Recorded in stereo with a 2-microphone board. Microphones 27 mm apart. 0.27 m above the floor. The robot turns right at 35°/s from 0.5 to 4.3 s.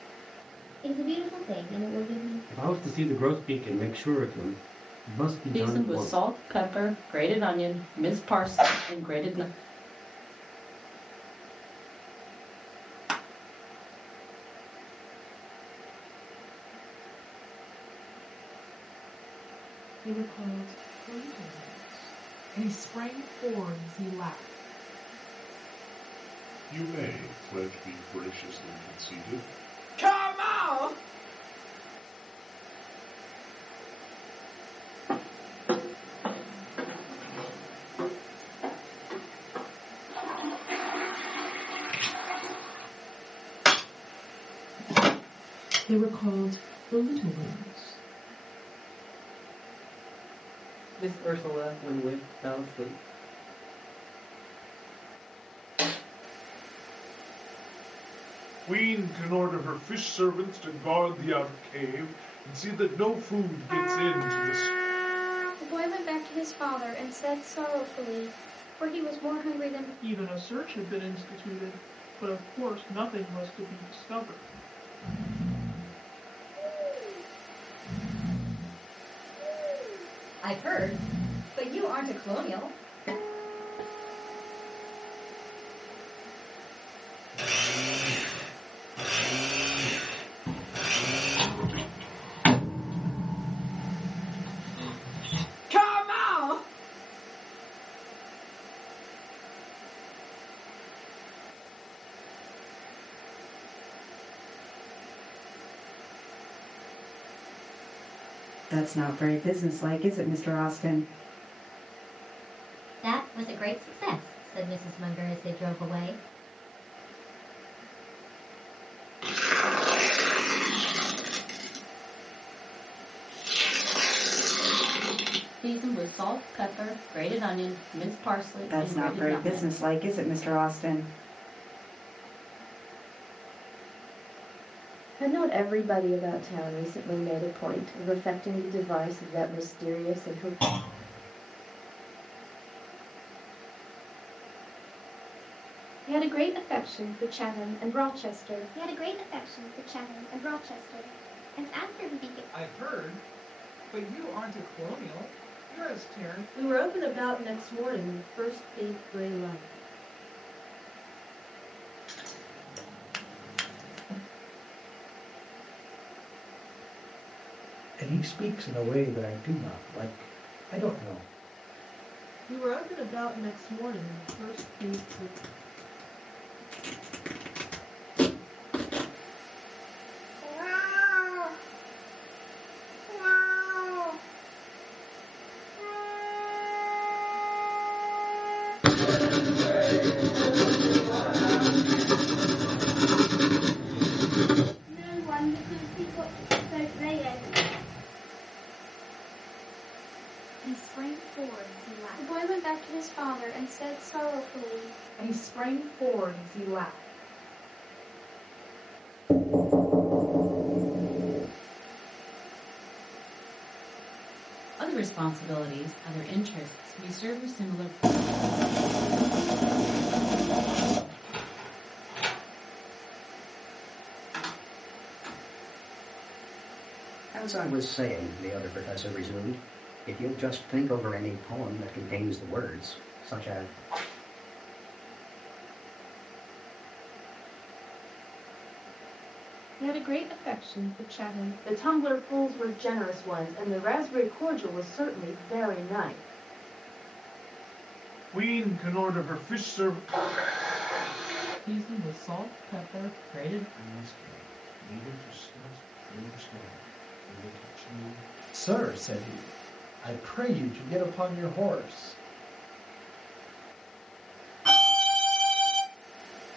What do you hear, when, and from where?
0.8 s a woman speaking: 75° right, 1.1 m; by 2.4 s 20° right, 1.1 m
2.5 s a man speaking: 115° right, 1.6 m; by 6.2 s 50° right, 1.6 m
5.5 s a woman speaking: 35° right (ahead or behind), 1.3 m
8.4 s a crack: 5° right (ahead or behind), 0.8 m
13.1 s crushing: 20° right (ahead or behind), 1.6 m
20.0 s a woman speaking: 20° left (ahead or behind), 1.9 m
22.6 s a woman speaking: 5° right (ahead or behind), 2.5 m
26.7 s a man speaking: 40° left (ahead or behind), 1.9 m
30.0 s a shout: 20° right (ahead or behind), 1.2 m
35.1 s footsteps: 75° right (ahead or behind), 1.1 m; by 39.7 s centre (ahead or behind), 1.9 m
40.1 s a toilet flushing: 60° right (ahead or behind), 1.1 m
41.9 s chopping: 60° left (ahead or behind), 2 m
43.6 s a crack: 5° left (ahead or behind), 1.1 m
45.9 s a woman speaking: 10° right (ahead or behind), 2.5 m
51.0 s a man speaking: 30° left (ahead or behind), 1.2 m
55.8 s a snare drum: 75° right (ahead or behind), 1.2 m
58.7 s a man speaking: 30° right (ahead or behind), 1.0 m
63.7 s a trumpet: 5° left (ahead or behind), 1.8 m
65.6 s a woman speaking: 20° right (ahead or behind), 0.9 m
70.0 s a woman speaking: 45° right (ahead or behind), 1.8 m
74.4 s snoring: 30° left (ahead or behind), 0.5 m
80.4 s a woman speaking: 25° left (ahead or behind), 1.1 m
83.1 s a guitar: 70° left (ahead or behind), 1.1 m
87.3 s a blender: centre (ahead or behind), 2.5 m
90.5 s a door slam: 55° left (ahead or behind), 2 m
95.7 s a shout: 35° left (ahead or behind), 1.9 m
108.7 s a woman speaking: 20° right (ahead or behind), 1.7 m
113.0 s a woman speaking: 55° right (ahead or behind), 1.9 m
119.2 s tearing paper: 20° right (ahead or behind), 1.3 m
125.6 s a woman speaking: 45° right (ahead or behind), 1.3 m
128.7 s a woman speaking: 45° right (ahead or behind), 1.2 m
135.2 s a woman speaking: 20° left (ahead or behind), 1.1 m
140.6 s a clunk: 60° left (ahead or behind), 1.6 m
146.1 s a woman speaking: 15° right (ahead or behind), 1.0 m
148.8 s a woman speaking: 25° right (ahead or behind), 1.4 m
152.5 s a woman speaking: 5° left (ahead or behind), 1.7 m
156.6 s a woman speaking: 40° right (ahead or behind), 1.3 m
162.1 s scissors: 10° right (ahead or behind), 0.8 m
164.1 s a snare drum: 15° right (ahead or behind), 0.7 m
168.0 s a man speaking: 20° right (ahead or behind), 1.1 m
172.5 s a woman speaking: centre (ahead or behind), 2.5 m
174.3 s tearing paper: 45° left (ahead or behind), 1.4 m
180.4 s a cat meowing: 10° left (ahead or behind), 0.9 m
185.8 s a flute: 25° right (ahead or behind), 1.4 m
188.8 s writing: 30° left (ahead or behind), 0.6 m
194.8 s a child speaking: 25° right (ahead or behind), 0.5 m
200.6 s a woman speaking: 10° left (ahead or behind), 2.0 m
202.2 s a woman speaking: 15° left (ahead or behind), 1.7 m
205.2 s a woman speaking: 25° left (ahead or behind), 1.4 m
209.3 s knocking: 5° left (ahead or behind), 0.7 m
214.8 s a woman speaking: 15° left (ahead or behind), 1.3 m
218.0 s boiling: 25° left (ahead or behind), 0.9 m
221.1 s a sliding door: 50° left (ahead or behind), 2.5 m
224.3 s a cupboard door: 15° left (ahead or behind), 1.8 m
227.3 s a man speaking: 30° right (ahead or behind), 1.3 m
233.8 s a crack: 25° right (ahead or behind), 1.4 m
239.8 s a woman speaking: 10° left (ahead or behind), 0.9 m
241.7 s a woman speaking: 40° left (ahead or behind), 1.5 m
248.3 s a man speaking: 20° left (ahead or behind), 2 m
250.1 s a running tap: 10° right (ahead or behind), 2 m
251.7 s a woman speaking: 5° right (ahead or behind), 2.5 m
253.8 s a man speaking: centre (ahead or behind), 1.1 m
258.5 s a man speaking: 10° right (ahead or behind), 1.2 m
264.6 s a violin: 35° left (ahead or behind), 0.9 m